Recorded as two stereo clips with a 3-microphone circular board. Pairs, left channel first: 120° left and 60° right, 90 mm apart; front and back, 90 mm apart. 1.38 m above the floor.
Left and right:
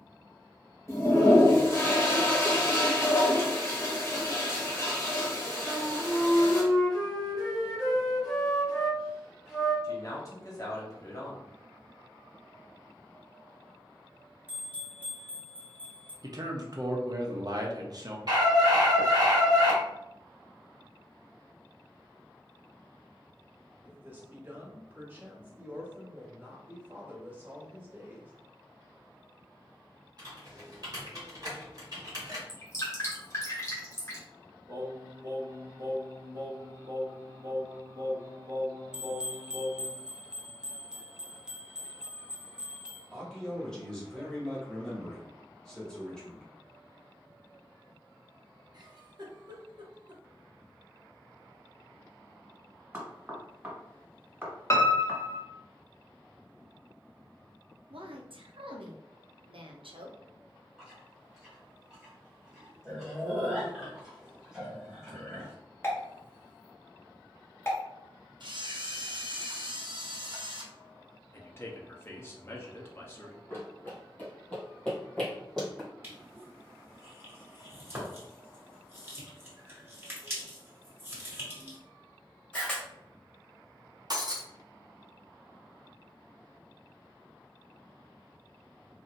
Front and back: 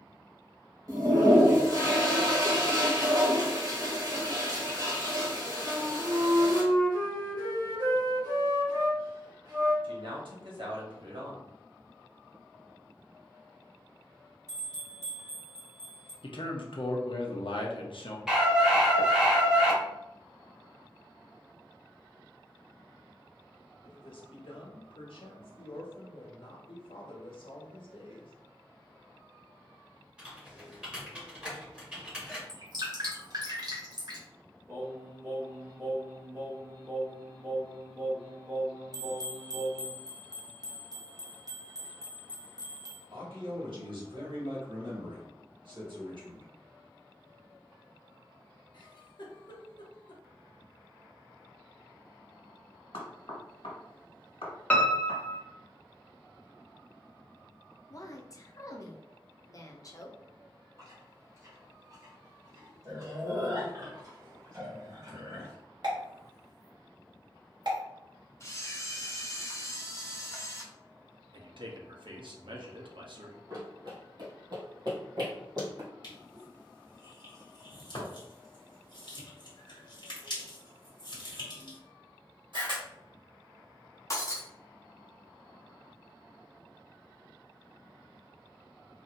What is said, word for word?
Now take this out and put it on. He turned toward where the light had shone. If this be done, perchance the orphan will not be fatherless all his days. Om, om, om, om, om, om, om, om, om, om. Archaeology is very like remembering, said Sir Richmond. Why, tell me, Bancho. Taken her face and measured it by Sir.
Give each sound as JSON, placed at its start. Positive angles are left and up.
{"t": 0.9, "sound": "a toilet flushing", "azimuth_deg": 160, "distance_m": 1.5}
{"t": 5.6, "sound": "a flute", "azimuth_deg": -160, "distance_m": 1.6}
{"t": 9.8, "sound": "a man speaking", "azimuth_deg": 165, "distance_m": 1.2}
{"t": 14.5, "sound": "a bell", "azimuth_deg": -135, "distance_m": 1.9}
{"t": 16.2, "sound": "a man speaking", "azimuth_deg": -15, "distance_m": 0.8}
{"t": 18.3, "sound": "a scream", "azimuth_deg": -100, "distance_m": 1.6}
{"t": 23.8, "sound": "a man speaking", "azimuth_deg": 10, "distance_m": 1.3}
{"t": 30.2, "sound": "typing on a keyboard", "azimuth_deg": -100, "distance_m": 1.8}
{"t": 32.5, "sound": "dripping", "azimuth_deg": 170, "distance_m": 1.4}
{"t": 34.7, "sound": "singing", "azimuth_deg": -115, "distance_m": 1.3}
{"t": 38.9, "sound": "a bell", "azimuth_deg": -140, "distance_m": 0.5}
{"t": 43.1, "sound": "a man speaking", "azimuth_deg": -160, "distance_m": 1.8}
{"t": 48.7, "sound": "a giggle", "azimuth_deg": -30, "distance_m": 0.8}
{"t": 52.9, "sound": "knocking", "azimuth_deg": 5, "distance_m": 1.5}
{"t": 54.7, "sound": "a piano", "azimuth_deg": 70, "distance_m": 0.7}
{"t": 57.9, "sound": "a woman speaking", "azimuth_deg": -50, "distance_m": 0.7}
{"t": 60.8, "sound": "chewing", "azimuth_deg": -140, "distance_m": 1.7}
{"t": 65.8, "sound": "a pop", "azimuth_deg": 175, "distance_m": 1.0}
{"t": 68.4, "sound": "a camera shutter", "azimuth_deg": -55, "distance_m": 0.7}
{"t": 71.3, "sound": "a man speaking", "azimuth_deg": 180, "distance_m": 0.8}
{"t": 73.5, "sound": "running footsteps", "azimuth_deg": 170, "distance_m": 1.9}
{"t": 76.0, "sound": "crushing", "azimuth_deg": 0, "distance_m": 1.4}
{"t": 82.5, "sound": "a camera shutter", "azimuth_deg": -160, "distance_m": 1.8}
{"t": 84.1, "sound": "breaking glass", "azimuth_deg": -45, "distance_m": 0.8}